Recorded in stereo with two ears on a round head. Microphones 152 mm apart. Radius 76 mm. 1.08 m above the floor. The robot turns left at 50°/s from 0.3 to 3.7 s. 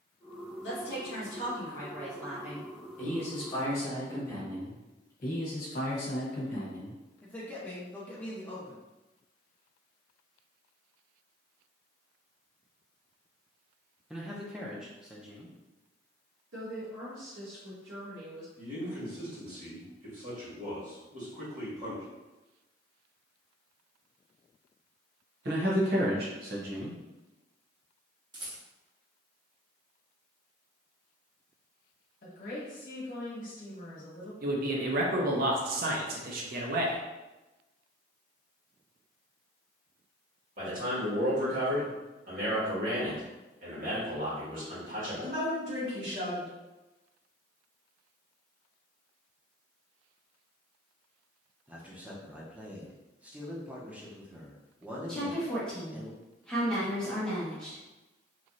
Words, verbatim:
Let's take turns talking, cried Rafe, laughing. He is his fireside companion. He is his fireside companion. If they get me, they'll get me in the open. Can I have the carriage? Said Jean. Though the armistice with Germany was... The inconsistency, if such it was, was quickly pardoned. Can I have the carriage? Said Jean. A great sea-going steamer is a little... It would be an irreparable loss to science if they should get away. By the time the world recovered, America ran it. And the medical lobby was untouchable. Another drink, he shouted. After supper, I played, still in partnership with her. One Chapter fourteen. How Matters Are Managed.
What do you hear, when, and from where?
0.6 s a woman speaking: 80° left, 1.6 m; by 2.7 s 20° right, 1.6 m
3.0 s a man speaking: 55° left, 1.3 m; by 5.1 s 20° left, 1.3 m
5.2 s a man speaking: 55° left (ahead or behind), 1.1 m
7.2 s a man speaking: 10° left (ahead or behind), 0.8 m
14.1 s a man speaking: 5° right (ahead or behind), 0.5 m
16.5 s a woman speaking: 70° right (ahead or behind), 0.9 m
18.6 s a man speaking: 45° right (ahead or behind), 1.7 m
25.4 s a man speaking: 60° right (ahead or behind), 1.0 m
28.3 s a rattle: 25° right (ahead or behind), 0.7 m
32.2 s a woman speaking: 55° left (ahead or behind), 1.1 m
34.4 s a man speaking: 55° right (ahead or behind), 0.6 m
40.6 s a man speaking: 50° right (ahead or behind), 1.7 m
45.2 s a woman speaking: 70° right (ahead or behind), 1.9 m
51.7 s a man speaking: 10° right (ahead or behind), 0.7 m
55.1 s a woman speaking: 5° left (ahead or behind), 0.9 m